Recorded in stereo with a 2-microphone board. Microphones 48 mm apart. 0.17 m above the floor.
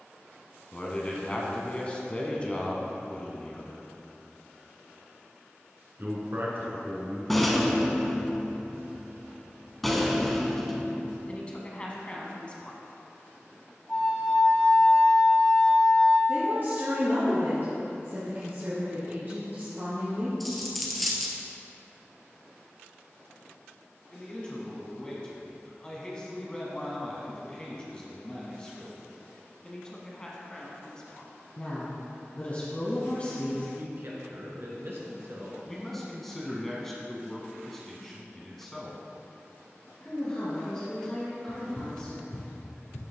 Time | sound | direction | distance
0.7 | a man speaking | 25° left (ahead or behind) | 1.3 m
6.0 | a man speaking | 50° right (ahead or behind) | 1.6 m
7.3 | a rattle | centre (ahead or behind) | 0.7 m
11.3 | a woman speaking | 25° left (ahead or behind) | 1.1 m
13.9 | a flute | 25° left (ahead or behind) | 2.5 m
16.3 | a woman speaking | 45° right (ahead or behind) | 1.8 m
20.4 | a dropped coin | 5° left (ahead or behind) | 1.3 m
24.1 | a man speaking | 20° left (ahead or behind) | 1.6 m
29.6 | a woman speaking | 15° left (ahead or behind) | 1.3 m
31.6 | a woman speaking | 30° left (ahead or behind) | 1.2 m
33.8 | a man speaking | 55° right (ahead or behind) | 2.0 m
35.7 | a man speaking | 5° left (ahead or behind) | 1.2 m
40.0 | a woman speaking | 25° left (ahead or behind) | 2.5 m
41.5 | running footsteps | 30° left (ahead or behind) | 1.2 m